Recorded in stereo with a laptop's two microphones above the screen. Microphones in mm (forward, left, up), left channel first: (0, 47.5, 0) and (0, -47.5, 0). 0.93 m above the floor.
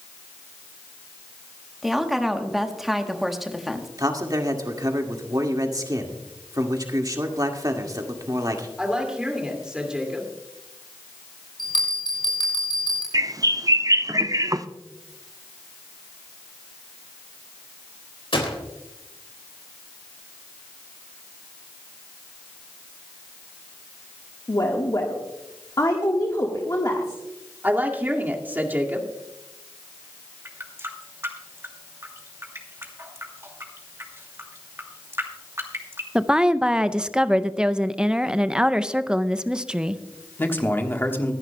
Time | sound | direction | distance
1.8 | a woman speaking | 5° right (ahead or behind) | 1.1 m
4.0 | a man speaking | 40° right (ahead or behind) | 2 m
8.8 | a woman speaking | 10° right (ahead or behind) | 2.5 m
11.6 | a bell | 55° left (ahead or behind) | 7 m
13.1 | a bird | 40° right (ahead or behind) | 0.5 m
18.3 | a gunshot | 65° left (ahead or behind) | 3.5 m
24.5 | a woman speaking | 40° left (ahead or behind) | 1.5 m
27.6 | a woman speaking | 20° right (ahead or behind) | 2 m
30.4 | a running tap | 25° right (ahead or behind) | 2.5 m
36.1 | a woman speaking | 10° right (ahead or behind) | 0.5 m
40.4 | a man speaking | 20° left (ahead or behind) | 1.2 m